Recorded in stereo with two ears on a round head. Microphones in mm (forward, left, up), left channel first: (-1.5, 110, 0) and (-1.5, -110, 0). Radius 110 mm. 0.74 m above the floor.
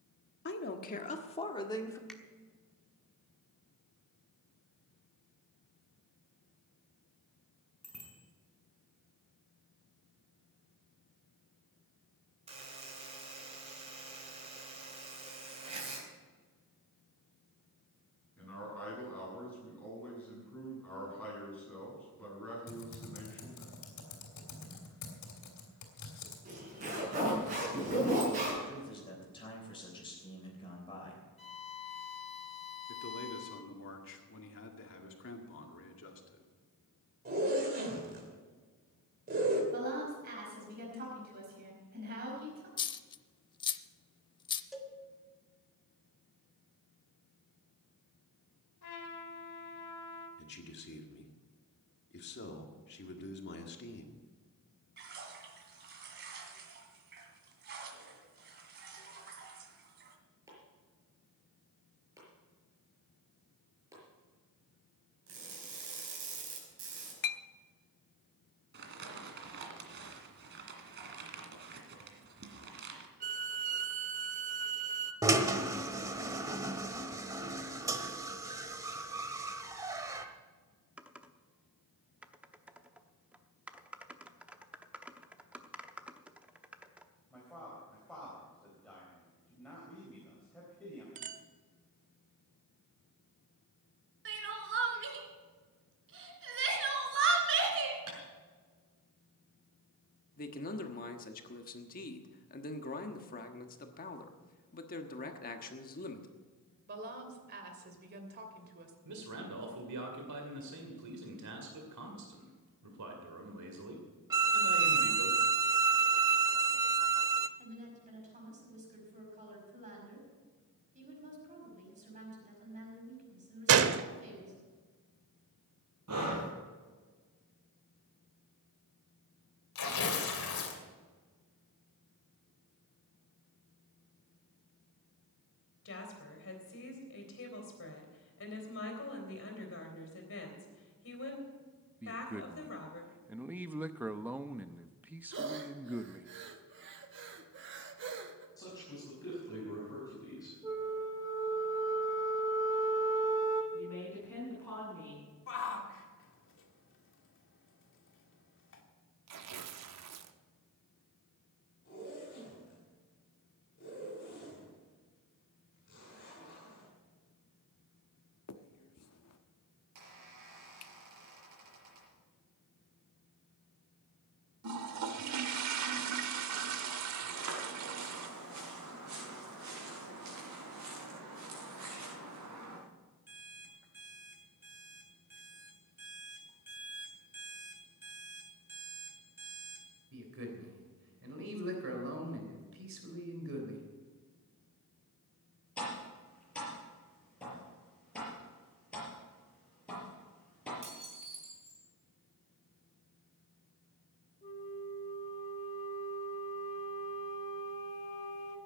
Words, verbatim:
I don't care a farthing. In our idle hours, we always improve our higher selves by ratiocination. The truth is that the time for such a scheme had gone by. It delayed us on the march when he had to have his crampon readjusted. Balaam's ass has begun talking to us here, and how he talks. Had she deceived me? If so, she would lose my esteem. They can undermine such cliffs indeed, and then grind the fragments to powder, but their direct action is limited. Balaam's ass has begun talking to us. Miss Randolph will be occupied in the same pleasing task with Coniston, replied Durham lazily. And I envy both. Eminent men Thomas, whiskered fur-collared philander. He would most probably have surmounted that unmanly weakness and received things. Jasper had seized a table spread, and as Michael and the undergardeners advanced, he went Be back of the robber and leave liquor alone and live peacefully and goodly. Such was the fifth labor of Hercules. You may depend upon me. Fuck! Be a good man, and leave liquor alone and live peacefully and goodly.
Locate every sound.
0.5 s a woman speaking: 45° left (ahead or behind), 1.3 m; by 2.0 s 10° left (ahead or behind), 1.6 m
2.1 s a finger snap: centre (ahead or behind), 1.2 m
7.8 s a bicycle bell: centre (ahead or behind), 5.5 m
12.5 s a buzzer: 25° right (ahead or behind), 3 m
18.4 s a man speaking: 5° left (ahead or behind), 8 m
22.7 s typing on a keyboard: 80° left, 3 m
26.4 s a zipper: 30° right (ahead or behind), 8 m
28.7 s a man speaking: 20° left (ahead or behind), 3.5 m
31.4 s a violin: 25° left (ahead or behind), 0.8 m
32.9 s a man speaking: 55° left (ahead or behind), 2 m
37.2 s a zipper: 40° right (ahead or behind), 3 m
39.7 s a woman speaking: 40° right (ahead or behind), 4.5 m
42.8 s a dropped coin: 20° left (ahead or behind), 0.5 m
44.7 s a cowbell: centre (ahead or behind), 1.6 m
48.8 s a trumpet: 75° left (ahead or behind), 2.5 m
50.4 s a man speaking: 45° left (ahead or behind), 1.9 m
55.0 s a splash: 45° right (ahead or behind), 2 m
60.5 s chopping: 15° right (ahead or behind), 6 m
65.3 s crushing: 60° right (ahead or behind), 5 m
67.2 s a clink: 40° left (ahead or behind), 0.6 m
68.7 s crumpling: 45° right (ahead or behind), 2 m
73.2 s a violin: 35° right (ahead or behind), 0.8 m
75.2 s a drill: 15° right (ahead or behind), 1.2 m
81.0 s typing on a keyboard: 5° right (ahead or behind), 0.8 m
87.3 s a man speaking: 5° left (ahead or behind), 4 m
91.2 s a clink: 30° right (ahead or behind), 0.9 m
94.2 s crying: 55° right (ahead or behind), 2.5 m
98.1 s tapping: 70° right (ahead or behind), 6 m
100.4 s a man speaking: 35° left (ahead or behind), 1.2 m
106.9 s a woman speaking: 40° right (ahead or behind), 2.5 m
109.0 s a man speaking: 80° right, 2.5 m
114.3 s a violin: 15° right (ahead or behind), 0.5 m
117.6 s a woman speaking: 30° right (ahead or behind), 5.5 m
123.7 s a gunshot: 60° right (ahead or behind), 0.8 m
126.1 s breathing: 70° right (ahead or behind), 4 m
129.8 s tearing paper: 60° left (ahead or behind), 2.5 m
135.8 s a woman speaking: 55° left (ahead or behind), 3 m
142.0 s a man speaking: 5° right (ahead or behind), 0.6 m
145.3 s breathing: 50° right (ahead or behind), 1.2 m
148.6 s a man speaking: 15° left (ahead or behind), 6 m
150.6 s a flute: 15° right (ahead or behind), 2.5 m
153.7 s a woman speaking: 10° left (ahead or behind), 6.5 m
155.5 s a shout: 55° left (ahead or behind), 2 m
159.3 s tearing paper: 70° right (ahead or behind), 1.0 m
161.8 s a zipper: 35° left (ahead or behind), 6.5 m
168.5 s a finger snap: 65° left (ahead or behind), 0.8 m
169.9 s a squeak: 90° right, 5.5 m
174.6 s a toilet flushing: 75° right (ahead or behind), 1.0 m
177.3 s footsteps: 80° right, 7 m
183.3 s an alarm clock: 10° right (ahead or behind), 2.5 m
190.1 s a man speaking: 55° right (ahead or behind), 3.5 m
195.8 s tapping: 5° left (ahead or behind), 6.5 m
200.8 s dishes clattering: 30° right (ahead or behind), 4 m
204.4 s a flute: 30° left (ahead or behind), 1.7 m